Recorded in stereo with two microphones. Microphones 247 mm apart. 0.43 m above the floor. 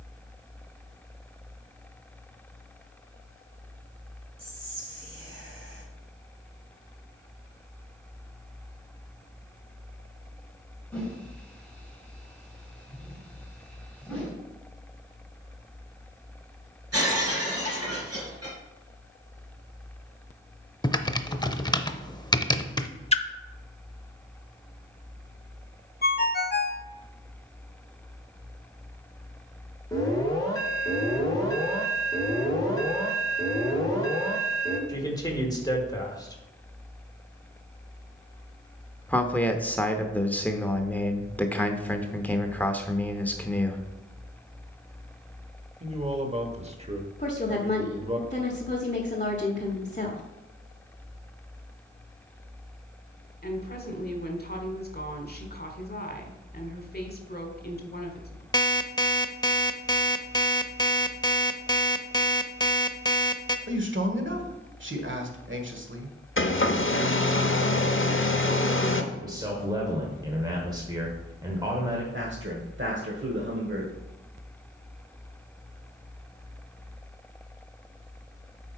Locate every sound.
4.4 s whispering: 55° right (ahead or behind), 2.5 m
10.9 s a whoosh: 5° left (ahead or behind), 3 m
16.9 s breaking glass: 80° right, 3.5 m
20.8 s typing on a keyboard: 15° left (ahead or behind), 0.5 m
23.1 s a splash: 25° left (ahead or behind), 0.8 m
26.0 s a ringtone: 40° left (ahead or behind), 0.5 m
29.9 s an alarm: 15° left (ahead or behind), 1.8 m
34.9 s a man speaking: 15° left (ahead or behind), 1.5 m
39.1 s a man speaking: 5° left (ahead or behind), 0.8 m
45.8 s a man speaking: 25° right (ahead or behind), 1.3 m
47.2 s a woman speaking: 30° left (ahead or behind), 1.2 m
53.4 s a woman speaking: 40° left (ahead or behind), 1.6 m
58.5 s an alarm clock: 15° left (ahead or behind), 0.5 m
63.7 s a man speaking: 50° right (ahead or behind), 1.4 m
66.4 s a hair dryer: 55° left (ahead or behind), 0.8 m
69.1 s a man speaking: 15° right (ahead or behind), 1.3 m
72.1 s a man speaking: 50° right (ahead or behind), 1.4 m